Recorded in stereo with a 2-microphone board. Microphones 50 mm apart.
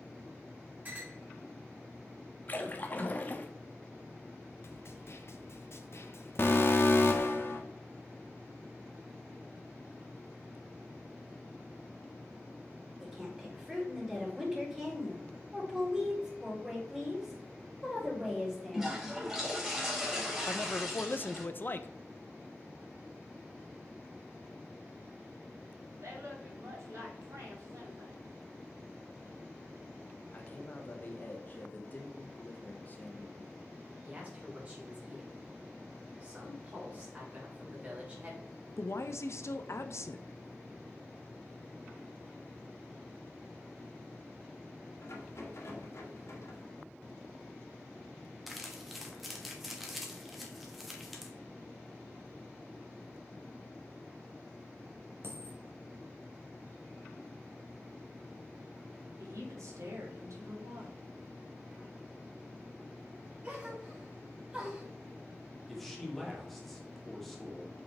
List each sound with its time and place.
0.8 s a clink: 35° right (ahead or behind), 3.5 m
2.5 s a splash: 35° left (ahead or behind), 1.0 m
4.6 s a snare drum: 55° left (ahead or behind), 0.8 m
6.4 s an alarm: 45° left (ahead or behind), 1.1 m
13.0 s a woman speaking: 20° right (ahead or behind), 3.5 m
18.7 s a toilet flushing: 10° right (ahead or behind), 3 m
20.5 s a man speaking: 40° left (ahead or behind), 0.5 m
26.0 s a woman speaking: 80° right, 4.5 m
30.3 s a man speaking: 35° left (ahead or behind), 1.6 m
34.0 s a man speaking: 30° right (ahead or behind), 3.5 m
38.8 s a woman speaking: 60° left (ahead or behind), 0.6 m
45.0 s a rattle: 65° left (ahead or behind), 2 m
48.5 s crumpling: centre (ahead or behind), 1.4 m
55.2 s a dropped coin: 45° right (ahead or behind), 1.7 m
59.2 s a woman speaking: 80° right, 2.5 m
63.4 s a gasp: 25° right (ahead or behind), 3.5 m
65.7 s a man speaking: 5° left (ahead or behind), 2 m